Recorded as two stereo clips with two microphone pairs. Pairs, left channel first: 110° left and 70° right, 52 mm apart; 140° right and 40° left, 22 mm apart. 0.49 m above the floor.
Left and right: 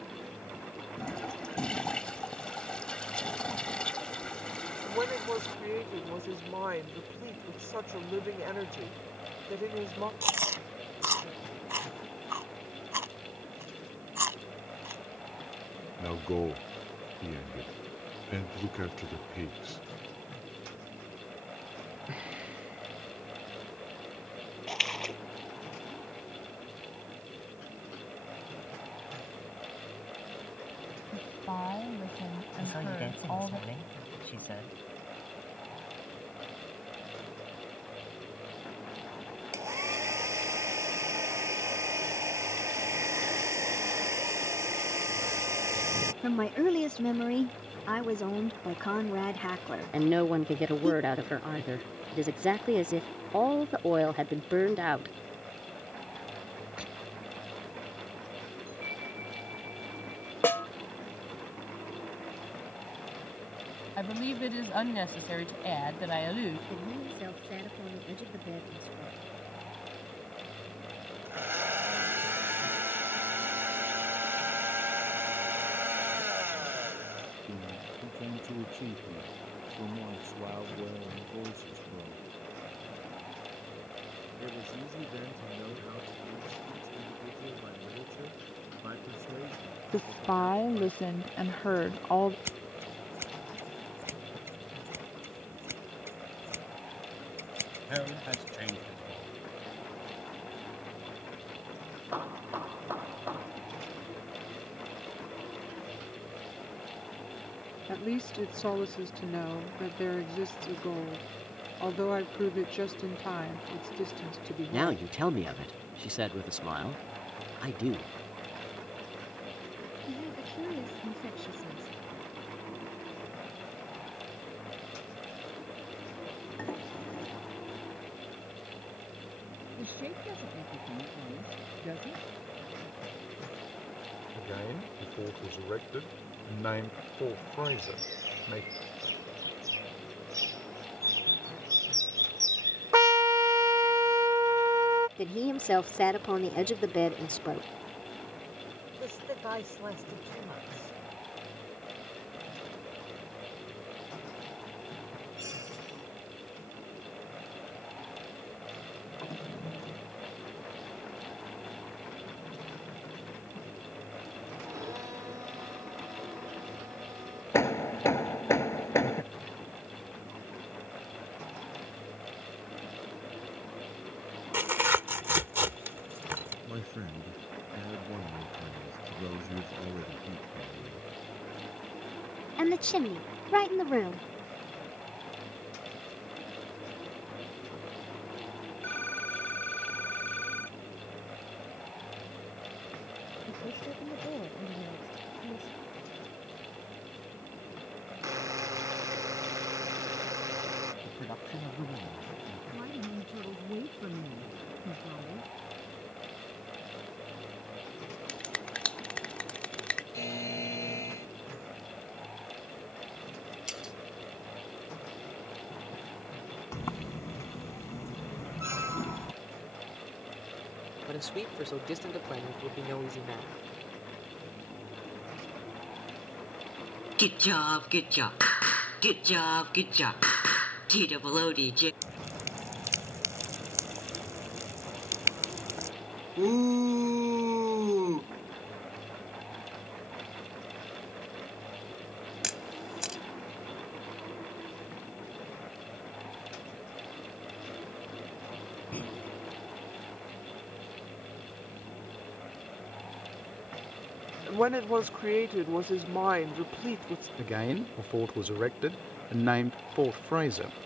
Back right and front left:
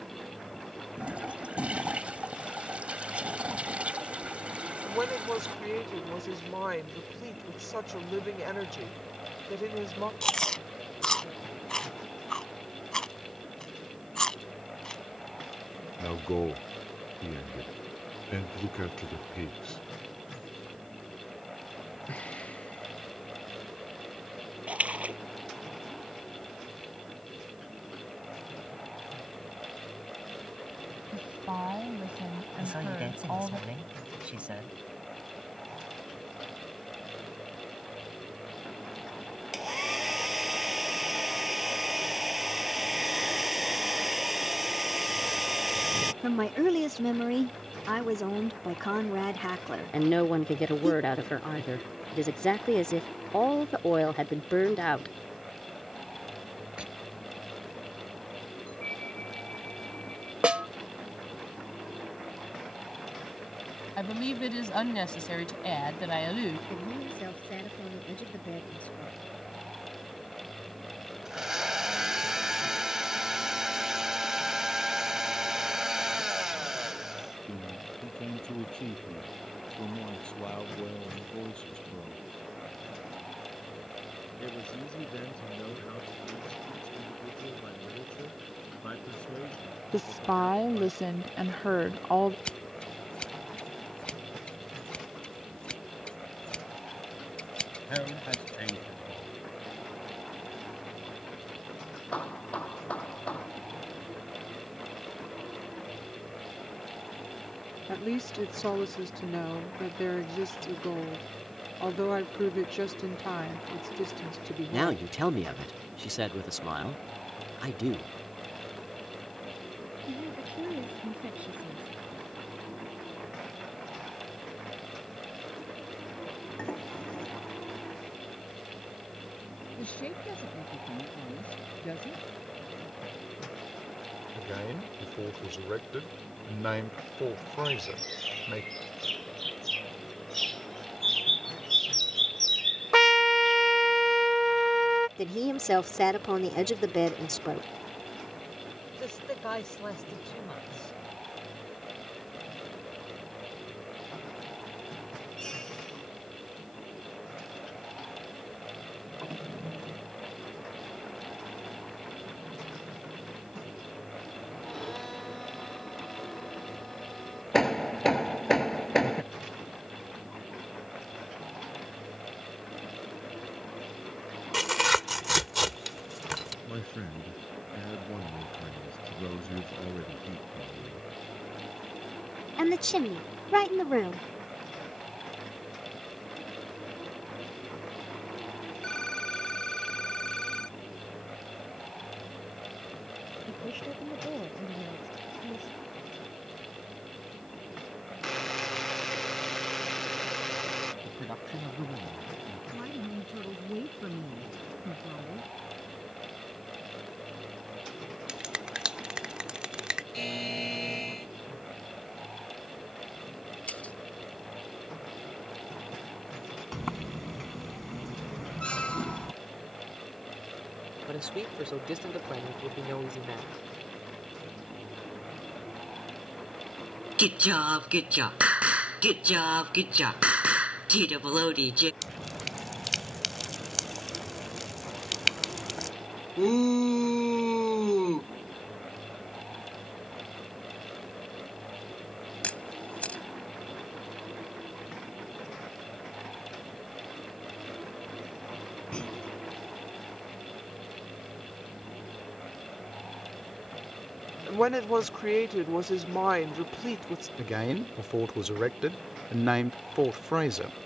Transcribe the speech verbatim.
When it was created, was his mind replete with such a living energy that in his mind Now go, he ended, and look after the pigs. The spy listened and I saw you dancing all this morning, she said. From my earliest memory, I was owned by Conrad Hackler. And no one could get a word out of her either. It is exactly as if all the oil had been burned out. I believe it is unnecessary to add that I allude. And he himself sat upon the edge of the bed and spoke. He came to a teepee from whence loud wailing voices broke. It was easy then to know how to reach each individual by literature, by persuasion. The spy listened and heard all. Harold has changed it all. At least it solaces to know that there exists a goal. Although I prove it just in time, its distance to behold. Now you tell me of it, she said with a smile. I do. He had a curious infectiousness. The shape doesn't make the thing honest, does it? Again, the fort was erected and named Fort Fraser, make Then he himself sat upon the edge of the bed and spoke. This thick ice lasted two months. My friend, add one more kindness to those you have already heaped on me. And the chimney, right in the room. He pushed open the door and announced, Miss... The production of the woman. Why didn't you turtles wait for me? He grumbled. But a sweep for so distant a planet would be no easy matter. Good job, good job. Good job, good job. T-double-O-D, J. Ooh! And when it was created, was his mind replete with... Again, a fort was erected and named Fort Fraser,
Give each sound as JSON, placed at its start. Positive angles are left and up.
{"t": 1.0, "sound": "a toilet flushing", "azimuth_deg": 35}
{"t": 4.8, "sound": "a woman speaking", "azimuth_deg": -55}
{"t": 10.2, "sound": "chewing", "azimuth_deg": -90}
{"t": 16.0, "sound": "a man speaking", "azimuth_deg": -160}
{"t": 22.1, "sound": "breathing", "azimuth_deg": -140}
{"t": 24.7, "sound": "a splash", "azimuth_deg": 25}
{"t": 31.1, "sound": "a woman speaking", "azimuth_deg": 55}
{"t": 32.6, "sound": "a man speaking", "azimuth_deg": 50}
{"t": 39.5, "sound": "a hair dryer", "azimuth_deg": -50}
{"t": 46.2, "sound": "a woman speaking", "azimuth_deg": 140}
{"t": 49.9, "sound": "a woman speaking", "azimuth_deg": -125}
{"t": 56.8, "sound": "tapping", "azimuth_deg": -5}
{"t": 58.7, "sound": "a bell", "azimuth_deg": -125}
{"t": 60.4, "sound": "a snare drum", "azimuth_deg": 60}
{"t": 64.0, "sound": "a woman speaking", "azimuth_deg": 165}
{"t": 66.7, "sound": "a woman speaking", "azimuth_deg": -135}
{"t": 71.2, "sound": "a blender", "azimuth_deg": -30}
{"t": 77.5, "sound": "a man speaking", "azimuth_deg": -95}
{"t": 84.4, "sound": "a man speaking", "azimuth_deg": -100}
{"t": 89.9, "sound": "a woman speaking", "azimuth_deg": 120}
{"t": 92.5, "sound": "scissors", "azimuth_deg": -105}
{"t": 97.9, "sound": "a man speaking", "azimuth_deg": -160}
{"t": 102.1, "sound": "hammering", "azimuth_deg": -120}
{"t": 107.9, "sound": "a woman speaking", "azimuth_deg": 155}
{"t": 114.7, "sound": "a man speaking", "azimuth_deg": -40}
{"t": 120.1, "sound": "a woman speaking", "azimuth_deg": 25}
{"t": 126.6, "sound": "dishes clattering", "azimuth_deg": 175}
{"t": 129.8, "sound": "a woman speaking", "azimuth_deg": -125}
{"t": 134.3, "sound": "a man speaking", "azimuth_deg": 125}
{"t": 137.7, "sound": "a bird", "azimuth_deg": -70}
{"t": 142.9, "sound": "a trumpet", "azimuth_deg": -55}
{"t": 145.2, "sound": "a woman speaking", "azimuth_deg": 155}
{"t": 149.0, "sound": "a man speaking", "azimuth_deg": -90}
{"t": 155.4, "sound": "a squeak", "azimuth_deg": -80}
{"t": 159.1, "sound": "a drawer", "azimuth_deg": 85}
{"t": 164.7, "sound": "a violin", "azimuth_deg": -70}
{"t": 167.5, "sound": "hammering", "azimuth_deg": 140}
{"t": 174.5, "sound": "tearing paper", "azimuth_deg": -50}
{"t": 176.6, "sound": "a man speaking", "azimuth_deg": -95}
{"t": 182.6, "sound": "a woman speaking", "azimuth_deg": 165}
{"t": 188.8, "sound": "a phone ringing", "azimuth_deg": 160}
{"t": 193.5, "sound": "a woman speaking", "azimuth_deg": 125}
{"t": 198.2, "sound": "a buzzer", "azimuth_deg": -65}
{"t": 201.0, "sound": "a man speaking", "azimuth_deg": 135}
{"t": 202.7, "sound": "a woman speaking", "azimuth_deg": -40}
{"t": 208.3, "sound": "a finger snap", "azimuth_deg": 50}
{"t": 210.1, "sound": "a buzzer", "azimuth_deg": 130}
{"t": 213.7, "sound": "breaking glass", "azimuth_deg": -150}
{"t": 216.7, "sound": "a sliding door", "azimuth_deg": 130}
{"t": 218.6, "sound": "a squeak", "azimuth_deg": -105}
{"t": 221.1, "sound": "a man speaking", "azimuth_deg": 15}
{"t": 227.2, "sound": "singing", "azimuth_deg": 45}
{"t": 232.0, "sound": "dripping", "azimuth_deg": -60}
{"t": 236.4, "sound": "a shout", "azimuth_deg": -80}
{"t": 242.4, "sound": "a camera shutter", "azimuth_deg": -150}
{"t": 248.9, "sound": "a clunk", "azimuth_deg": 170}
{"t": 254.5, "sound": "a woman speaking", "azimuth_deg": -40}
{"t": 257.4, "sound": "a man speaking", "azimuth_deg": -25}